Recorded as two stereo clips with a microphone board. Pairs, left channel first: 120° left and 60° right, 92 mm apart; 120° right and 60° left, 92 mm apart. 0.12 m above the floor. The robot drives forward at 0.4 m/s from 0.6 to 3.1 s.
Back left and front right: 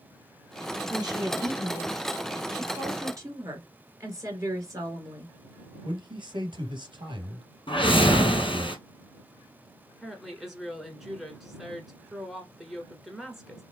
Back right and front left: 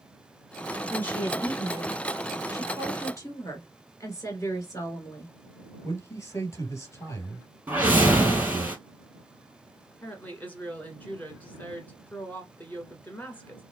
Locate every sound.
0.9 s a woman speaking: 55° right, 2 m; by 5.3 s 85° right, 1.9 m
5.8 s a man speaking: 65° right, 2.5 m
7.7 s a whoosh: 130° left, 1.2 m
10.0 s a woman speaking: 145° right, 1.1 m